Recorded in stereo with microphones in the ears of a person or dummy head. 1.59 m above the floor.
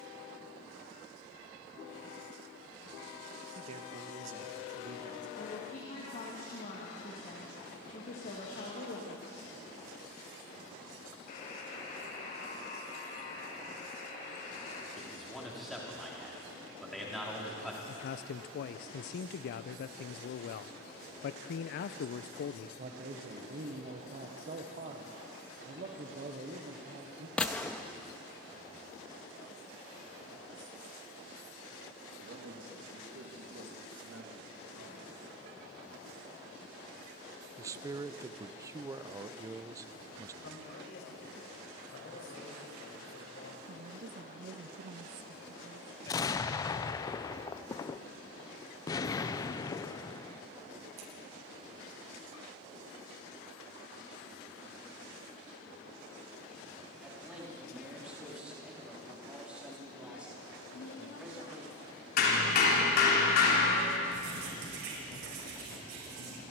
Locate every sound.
3.5 s a man speaking: 40° right (ahead or behind), 1.5 m
5.4 s a woman speaking: 45° left (ahead or behind), 3 m
11.3 s a buzzer: 50° left (ahead or behind), 5 m
14.9 s a man speaking: centre (ahead or behind), 3.5 m
17.9 s a man speaking: 50° left (ahead or behind), 0.6 m
22.8 s a man speaking: 40° right (ahead or behind), 1.5 m
27.4 s a gunshot: 5° left (ahead or behind), 0.9 m
32.2 s a man speaking: 80° right, 2.5 m
37.6 s a man speaking: 30° right (ahead or behind), 0.7 m
40.4 s a man speaking: 65° left (ahead or behind), 7 m
43.7 s a woman speaking: 50° right (ahead or behind), 0.5 m
46.1 s an explosion: 20° left (ahead or behind), 0.5 m
51.0 s scissors: 70° right (ahead or behind), 10 m
57.0 s a man speaking: 5° right (ahead or behind), 4 m
60.7 s a woman speaking: 80° left, 3 m
62.2 s hammering: 55° left (ahead or behind), 3.5 m
64.1 s writing: 75° right (ahead or behind), 6 m